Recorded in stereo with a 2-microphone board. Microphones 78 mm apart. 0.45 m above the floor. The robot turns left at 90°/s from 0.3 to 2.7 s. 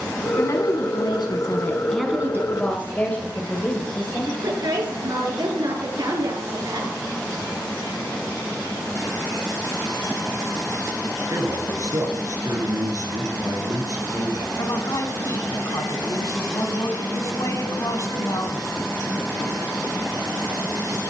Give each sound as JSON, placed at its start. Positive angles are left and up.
{"t": 0.4, "sound": "a woman speaking", "azimuth_deg": 150, "distance_m": 4.0}
{"t": 2.5, "sound": "a woman speaking", "side_deg": 5, "distance_m": 2.5}
{"t": 4.4, "sound": "a woman speaking", "side_deg": -55, "distance_m": 6.0}
{"t": 11.3, "sound": "a man speaking", "side_deg": -50, "distance_m": 5.5}
{"t": 14.6, "sound": "a man speaking", "side_deg": 45, "distance_m": 3.0}